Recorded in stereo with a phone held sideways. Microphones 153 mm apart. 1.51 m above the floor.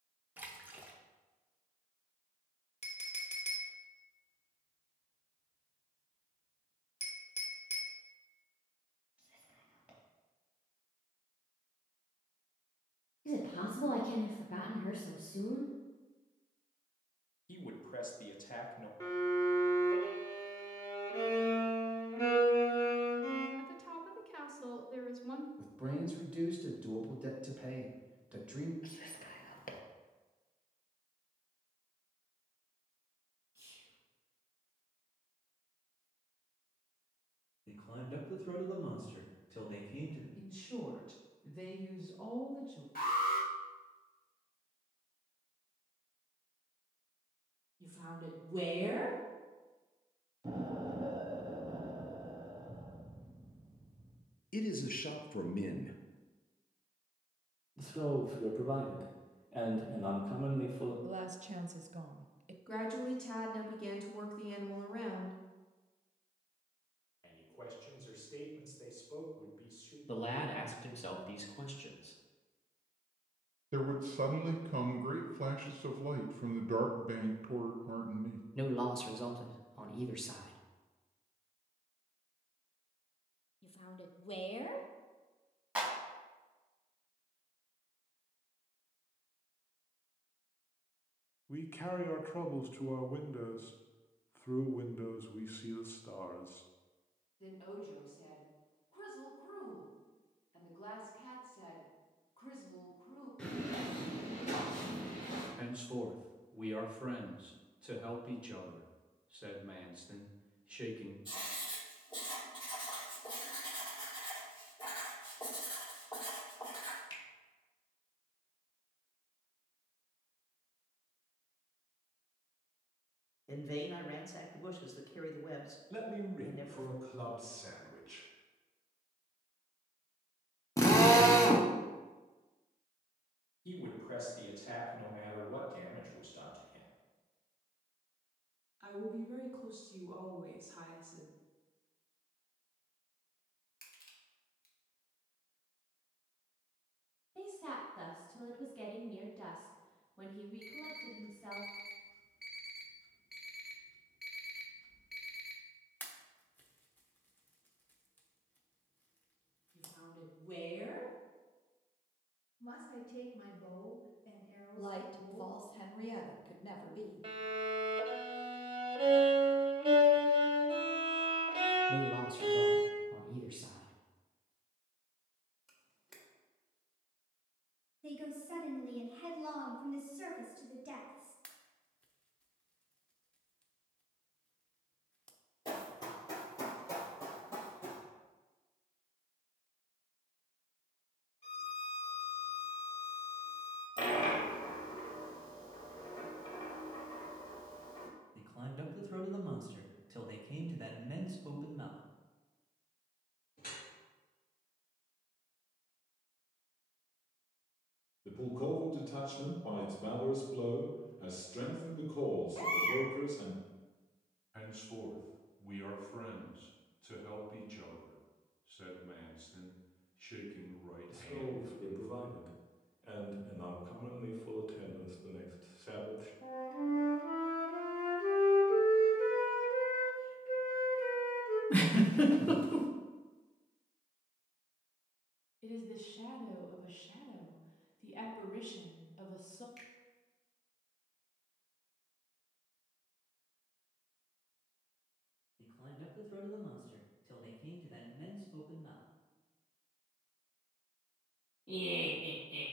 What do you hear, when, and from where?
0.4 s a splash: 15° right (ahead or behind), 0.7 m
2.8 s a clink: 45° left (ahead or behind), 1.0 m
9.2 s whispering: 10° right (ahead or behind), 2.5 m
13.2 s a woman speaking: 60° left (ahead or behind), 0.8 m
17.5 s a man speaking: 65° left (ahead or behind), 0.9 m
19.0 s a violin: 25° left (ahead or behind), 1.1 m
23.6 s a woman speaking: 5° left (ahead or behind), 1.1 m
25.6 s a man speaking: 10° right (ahead or behind), 1.5 m
28.8 s whispering: 65° left (ahead or behind), 0.9 m
33.5 s whispering: 20° right (ahead or behind), 2 m
37.7 s a man speaking: 45° left (ahead or behind), 2.5 m
40.4 s a woman speaking: 10° left (ahead or behind), 1.5 m
43.0 s an alarm: 75° left (ahead or behind), 2 m
47.8 s a woman speaking: 25° right (ahead or behind), 2.5 m
50.4 s an explosion: 25° right (ahead or behind), 0.9 m
54.5 s a man speaking: 70° left (ahead or behind), 0.6 m
57.8 s a man speaking: centre (ahead or behind), 3 m
61.0 s a woman speaking: 50° right (ahead or behind), 0.6 m
62.7 s a woman speaking: 5° left (ahead or behind), 0.8 m
67.2 s a man speaking: 25° left (ahead or behind), 2 m
70.1 s a man speaking: 45° left (ahead or behind), 1.1 m
73.7 s a man speaking: 55° right (ahead or behind), 0.6 m
78.5 s a man speaking: 5° left (ahead or behind), 1.1 m
83.6 s a woman speaking: 40° left (ahead or behind), 0.6 m
85.8 s a clap: 10° right (ahead or behind), 1.3 m
91.5 s a man speaking: 15° left (ahead or behind), 0.7 m
97.4 s a woman speaking: 35° left (ahead or behind), 2 m
103.4 s footsteps: 5° left (ahead or behind), 1.5 m; by 105.5 s 65° left (ahead or behind), 3.5 m
105.6 s a man speaking: 10° right (ahead or behind), 1.2 m
111.2 s writing: 30° left (ahead or behind), 2 m
117.1 s a finger snap: 25° left (ahead or behind), 1.2 m
123.5 s a man speaking: 20° left (ahead or behind), 1.2 m
125.9 s a man speaking: 5° left (ahead or behind), 2 m
130.8 s a drill: 20° left (ahead or behind), 0.8 m
133.7 s a man speaking: 85° left, 2 m
138.8 s a woman speaking: 15° right (ahead or behind), 2.5 m
143.8 s crushing: 75° left (ahead or behind), 1.1 m
147.3 s a woman speaking: 5° left (ahead or behind), 1.9 m
150.6 s an alarm clock: 5° right (ahead or behind), 1.0 m
156.0 s a pop: 15° left (ahead or behind), 0.9 m
159.7 s a woman speaking: 15° left (ahead or behind), 2.5 m
162.6 s a woman speaking: 85° left, 1.3 m
164.8 s a woman speaking: 35° left (ahead or behind), 1.1 m
167.2 s a violin: 35° right (ahead or behind), 0.6 m
171.9 s a man speaking: 35° right (ahead or behind), 0.8 m
175.7 s a camera shutter: centre (ahead or behind), 1.5 m
178.0 s a woman speaking: 10° right (ahead or behind), 2.5 m
181.4 s a pop: 10° left (ahead or behind), 0.7 m
185.7 s running footsteps: 30° left (ahead or behind), 2 m; by 188.0 s 15° left (ahead or behind), 3 m
191.4 s a violin: 50° left (ahead or behind), 1.8 m
194.0 s a dropped coin: 30° left (ahead or behind), 1.4 m
198.3 s a man speaking: 25° right (ahead or behind), 1.4 m
203.6 s dripping: 70° left (ahead or behind), 3 m
208.2 s a man speaking: 35° left (ahead or behind), 3 m
212.6 s a baby crying: 35° left (ahead or behind), 0.9 m
214.5 s a man speaking: 10° left (ahead or behind), 2 m
221.1 s a man speaking: centre (ahead or behind), 2 m
226.4 s a flute: 65° left (ahead or behind), 1.3 m
231.7 s a giggle: 10° left (ahead or behind), 0.9 m
235.6 s a woman speaking: 55° left (ahead or behind), 1.4 m
239.8 s a finger snap: centre (ahead or behind), 2 m
245.6 s a man speaking: 30° left (ahead or behind), 1.6 m
251.7 s laughter: 40° left (ahead or behind), 2 m